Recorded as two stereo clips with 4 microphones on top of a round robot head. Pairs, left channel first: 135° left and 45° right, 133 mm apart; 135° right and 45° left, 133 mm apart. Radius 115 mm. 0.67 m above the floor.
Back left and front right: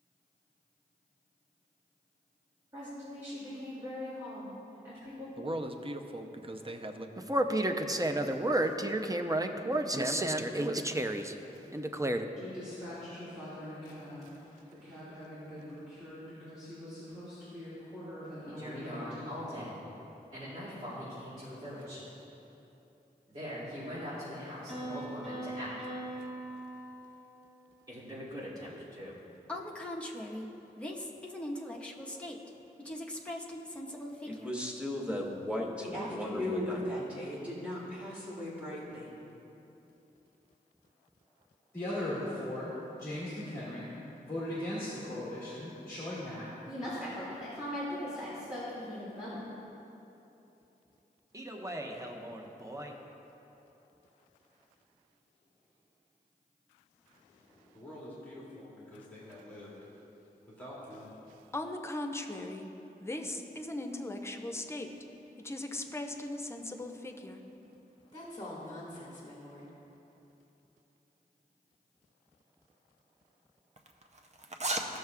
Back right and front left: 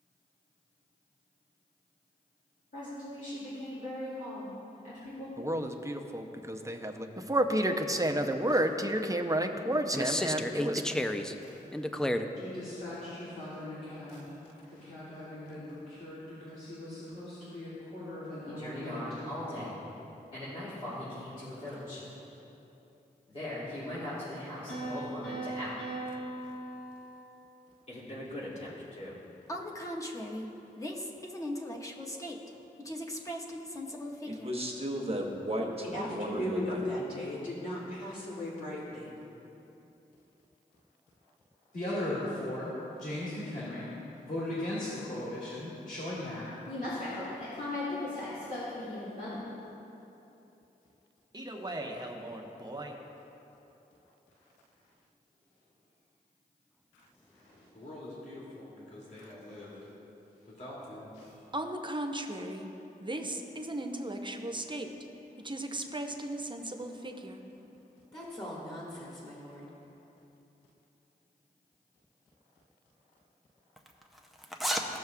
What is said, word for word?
The world is beautiful because they have liquid. Before Peter could say another word, Teeter came running towards and him, his sister and ate was... the cherries and declared, "He dispatched your father in a cab, the cab having been procured because he was supposed to be a quarter of an He hour journeyed late. on all day, and at nightfall he came to a village. There he went up to the house of an old woman to ask. It had been a good attempt, too. On the contrary, this is an intellectual state, which is expressed in sensible figures. It was still that white, the afternoon of that day did not pass away brightly. The other of the four, James McHenry, voted against the prohibition, showing that... You must recollect that Comrade Bickersdyke spoke in the heat of the moment. Eat away, hellborn boy. The world is beautiful because they have lived without them. On the contrary, this is an intellectual state, which is expressed in a sensible figure. That's all nonsense, my lord.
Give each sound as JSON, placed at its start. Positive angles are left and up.
{"t": 2.7, "sound": "a woman speaking", "azimuth_deg": -115, "distance_m": 2.5}
{"t": 5.4, "sound": "a man speaking", "azimuth_deg": -20, "distance_m": 0.7}
{"t": 7.2, "sound": "a man speaking", "azimuth_deg": 0, "distance_m": 0.6}
{"t": 9.9, "sound": "a man speaking", "azimuth_deg": -60, "distance_m": 0.5}
{"t": 12.4, "sound": "a woman speaking", "azimuth_deg": -130, "distance_m": 3.0}
{"t": 18.5, "sound": "a man speaking", "azimuth_deg": -85, "distance_m": 3.0}
{"t": 24.7, "sound": "a piano", "azimuth_deg": -135, "distance_m": 3.0}
{"t": 27.9, "sound": "a man speaking", "azimuth_deg": -105, "distance_m": 2.5}
{"t": 29.5, "sound": "a woman speaking", "azimuth_deg": -155, "distance_m": 1.0}
{"t": 34.3, "sound": "a man speaking", "azimuth_deg": 35, "distance_m": 1.2}
{"t": 35.8, "sound": "a woman speaking", "azimuth_deg": -125, "distance_m": 3.0}
{"t": 41.7, "sound": "a man speaking", "azimuth_deg": -155, "distance_m": 1.9}
{"t": 46.7, "sound": "a woman speaking", "azimuth_deg": -130, "distance_m": 2.0}
{"t": 51.3, "sound": "a man speaking", "azimuth_deg": 5, "distance_m": 0.9}
{"t": 57.7, "sound": "a man speaking", "azimuth_deg": -150, "distance_m": 2.0}
{"t": 61.5, "sound": "a woman speaking", "azimuth_deg": 75, "distance_m": 0.7}
{"t": 68.1, "sound": "a woman speaking", "azimuth_deg": -170, "distance_m": 1.6}
{"t": 73.8, "sound": "a zipper", "azimuth_deg": -45, "distance_m": 0.7}